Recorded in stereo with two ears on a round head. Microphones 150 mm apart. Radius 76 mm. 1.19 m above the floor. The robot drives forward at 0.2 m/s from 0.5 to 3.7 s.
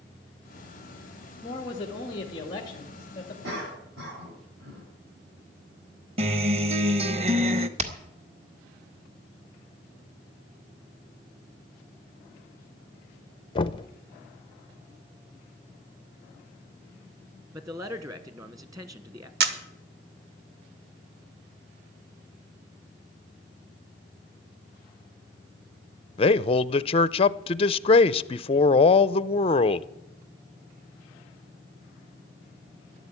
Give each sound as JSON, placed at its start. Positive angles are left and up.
{"t": 1.4, "sound": "a man speaking", "side_deg": 30, "distance_m": 1.8}
{"t": 3.4, "sound": "a cough", "side_deg": -80, "distance_m": 8.5}
{"t": 6.2, "sound": "a guitar", "side_deg": -35, "distance_m": 0.7}
{"t": 7.8, "sound": "hammering", "side_deg": -40, "distance_m": 1.7}
{"t": 13.6, "sound": "knocking", "side_deg": 30, "distance_m": 0.6}
{"t": 17.5, "sound": "a man speaking", "side_deg": -20, "distance_m": 1.0}
{"t": 19.4, "sound": "a camera shutter", "side_deg": -60, "distance_m": 1.4}
{"t": 26.2, "sound": "a man speaking", "side_deg": 35, "distance_m": 0.5}